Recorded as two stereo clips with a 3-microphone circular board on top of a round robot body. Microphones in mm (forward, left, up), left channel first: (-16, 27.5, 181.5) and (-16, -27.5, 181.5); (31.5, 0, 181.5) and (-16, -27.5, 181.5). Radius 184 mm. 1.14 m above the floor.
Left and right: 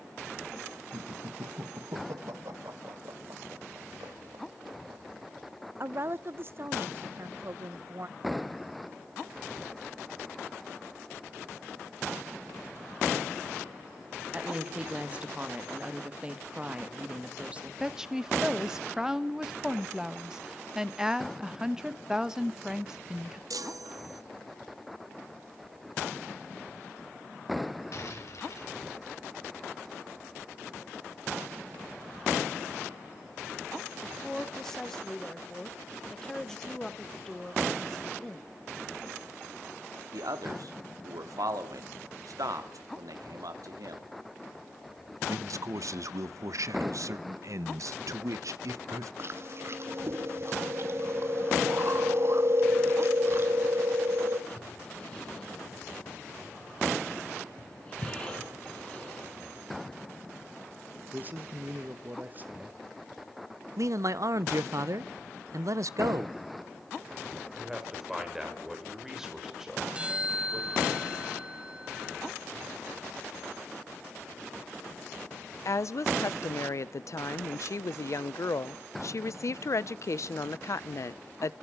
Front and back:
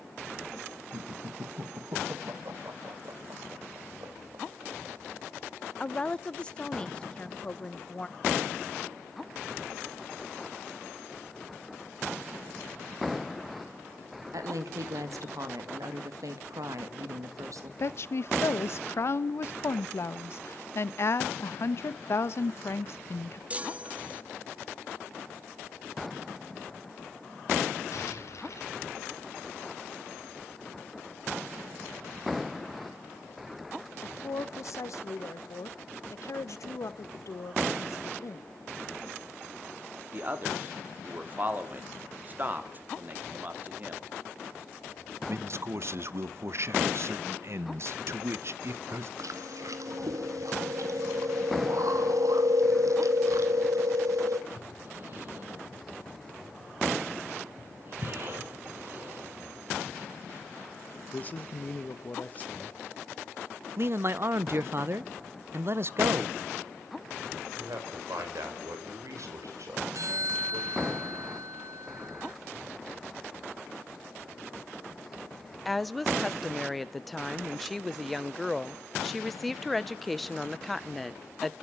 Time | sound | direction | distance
0.9 | laughter | 120° right | 2 m
5.8 | a woman speaking | 40° right | 0.6 m
14.3 | a woman speaking | 160° right | 2.5 m
17.8 | a woman speaking | 10° right | 1.3 m
23.5 | a chime | 85° right | 1.0 m
27.9 | an explosion | 60° left | 5.5 m
34.0 | a woman speaking | 10° left | 2.5 m
40.1 | a man speaking | 95° right | 3 m
45.2 | a man speaking | 115° right | 1.4 m
49.2 | chewing | 130° right | 2 m
54.5 | breathing | 160° left | 6 m
61.1 | a man speaking | 30° right | 1.4 m
63.8 | a man speaking | 110° right | 1.2 m
67.6 | a man speaking | 170° right | 7 m
69.9 | a bell | 160° right | 1.2 m
75.7 | a woman speaking | 120° left | 0.9 m